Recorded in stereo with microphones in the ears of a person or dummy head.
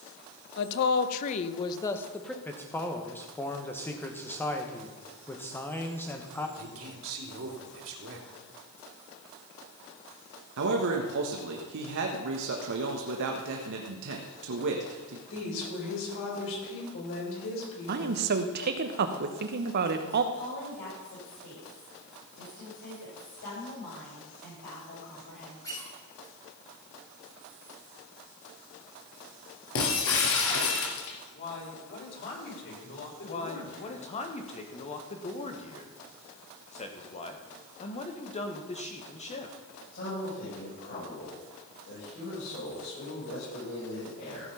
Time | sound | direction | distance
0.6 | a woman speaking | 70° left (ahead or behind) | 1.1 m
2.5 | a man speaking | 10° left (ahead or behind) | 1.5 m
6.6 | a man speaking | 75° right (ahead or behind) | 2.5 m
10.6 | a man speaking | 70° right (ahead or behind) | 1.3 m
15.3 | a woman speaking | 80° left | 6.5 m
17.9 | a woman speaking | 60° right (ahead or behind) | 1.2 m
20.3 | a woman speaking | 65° left (ahead or behind) | 7.5 m
25.6 | a squeak | 15° left (ahead or behind) | 3 m
29.8 | breaking glass | 65° left (ahead or behind) | 2.5 m
31.3 | a man speaking | 70° left (ahead or behind) | 5.5 m
33.2 | a man speaking | 35° left (ahead or behind) | 1.6 m
39.9 | a man speaking | 80° left | 7.5 m